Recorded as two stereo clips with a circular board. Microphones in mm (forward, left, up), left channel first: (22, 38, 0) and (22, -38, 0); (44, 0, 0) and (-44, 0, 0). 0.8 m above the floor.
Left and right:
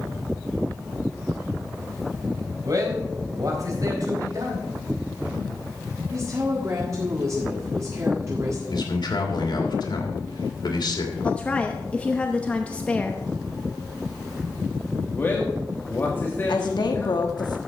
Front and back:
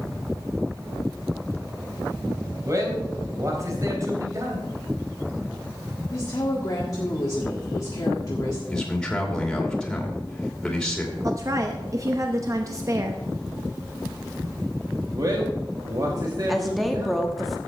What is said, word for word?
Well, what is there to be done? His telegram to Elizabeth was characteristic. He's been traveling out of town, but he's sick. I'll try it, if you have the time to spare. Well, what is there? As day broke,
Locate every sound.
2.6 s a man speaking: 130° right, 3.5 m
6.1 s a woman speaking: 45° right, 1.7 m
8.7 s a man speaking: 80° left, 2.5 m
11.2 s a woman speaking: 155° left, 0.8 m
15.2 s a man speaking: 145° left, 1.7 m
16.5 s a woman speaking: 90° left, 1.1 m